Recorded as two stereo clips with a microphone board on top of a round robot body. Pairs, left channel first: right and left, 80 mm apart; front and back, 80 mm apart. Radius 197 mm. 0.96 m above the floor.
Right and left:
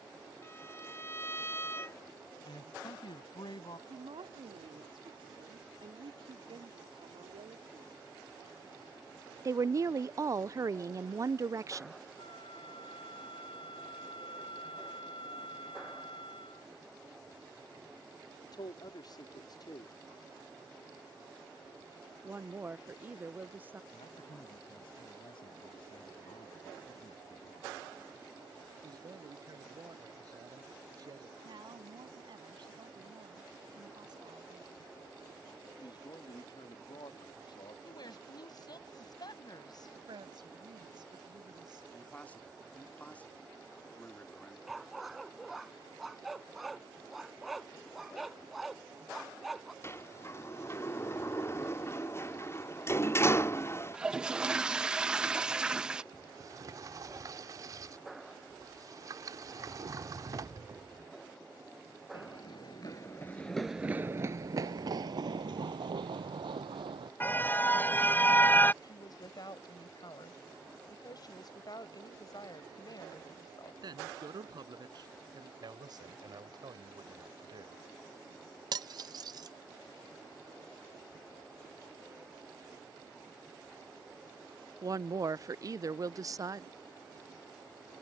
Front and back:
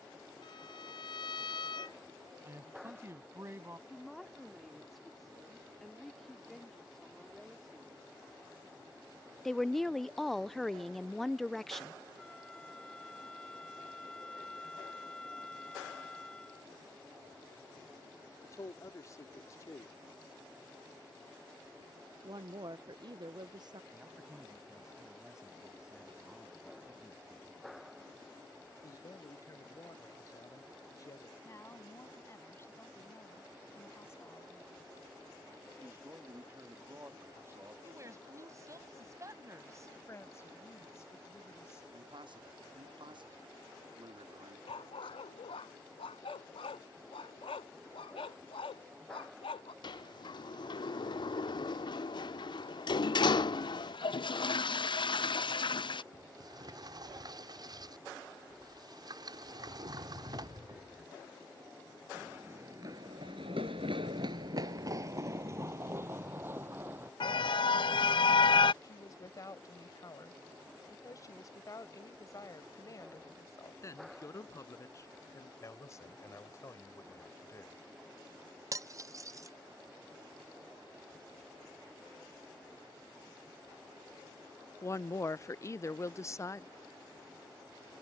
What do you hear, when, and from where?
0.4 s a violin: 30° right
2.5 s a man speaking: 120° right
3.9 s a woman speaking: 90° left
9.4 s a woman speaking: 85° left
12.2 s a flute: 80° right
18.4 s a man speaking: 55° right
22.2 s a woman speaking: 155° left
23.9 s a man speaking: 95° right
28.8 s a man speaking: 50° left
31.4 s a woman speaking: 60° left
35.8 s a man speaking: 120° right
37.9 s a woman speaking: 125° right
40.1 s a woman speaking: 60° left
41.9 s a man speaking: 160° right
44.7 s a dog barking: straight ahead
49.8 s a sliding door: 30° right
53.9 s a toilet flushing: 10° left
56.1 s a sliding door: 140° left
62.1 s running footsteps: 110° right; by 67.1 s 115° left
67.2 s a car horn: 20° right
68.8 s a woman speaking: 50° right
73.8 s a man speaking: 55° left
75.6 s a man speaking: 55° left
78.7 s cutlery clinking: 130° left
84.8 s a woman speaking: 50° left